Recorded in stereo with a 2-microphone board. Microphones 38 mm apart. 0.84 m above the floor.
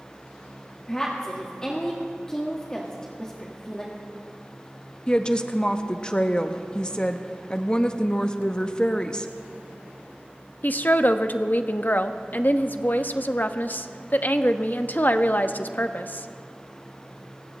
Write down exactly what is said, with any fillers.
Perhaps it is Emily King's ghost, whispered Felix. He had just come off the trail, he said, at one of the North River ferries. He strode over to the weeping girl, and in his voice was a roughness that angered me until I realized his purpose.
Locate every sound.
0.9 s a woman speaking: 20° left (ahead or behind), 1.5 m
5.1 s a woman speaking: 25° left (ahead or behind), 0.7 m
10.6 s a woman speaking: 50° left (ahead or behind), 0.8 m